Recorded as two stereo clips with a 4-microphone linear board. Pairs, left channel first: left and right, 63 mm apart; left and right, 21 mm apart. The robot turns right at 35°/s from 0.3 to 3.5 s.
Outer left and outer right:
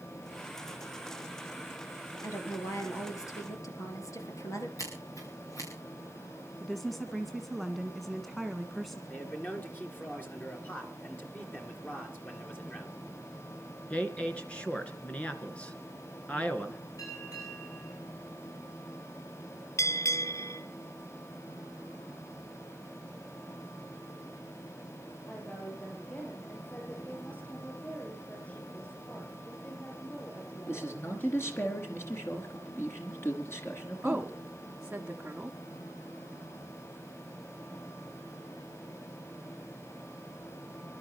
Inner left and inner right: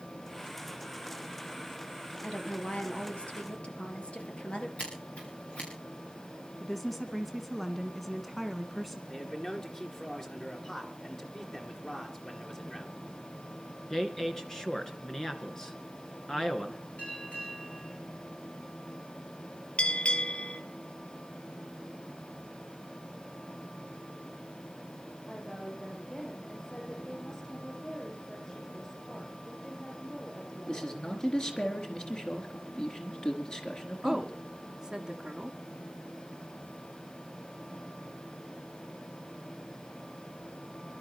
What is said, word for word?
I don't know why I'm always to be looked upon as different from other people. The business that brings me to London isn't entirely personal. They have been known to keep frogs under a pot and to beat them with rods when there was a drought. J H Short, Minneapolis, Iowa. This is not to disparage Mister Shaw's contributions to the discussion of oh, said the Colonel.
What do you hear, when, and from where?
2.2 s a woman speaking: 60° left, 2.5 m; by 4.7 s 105° left, 2.5 m
4.8 s scissors: 60° left (ahead or behind), 5.5 m
6.6 s a woman speaking: centre (ahead or behind), 1.2 m
9.1 s a man speaking: 35° left (ahead or behind), 3 m
13.9 s a woman speaking: 20° left (ahead or behind), 1.9 m
17.0 s a bell: 80° left, 9 m
19.8 s a bell: 55° left (ahead or behind), 1.3 m
25.3 s a woman speaking: 30° left (ahead or behind), 8 m
30.7 s a man speaking: 45° left (ahead or behind), 3 m
34.0 s a woman speaking: 20° right (ahead or behind), 1.1 m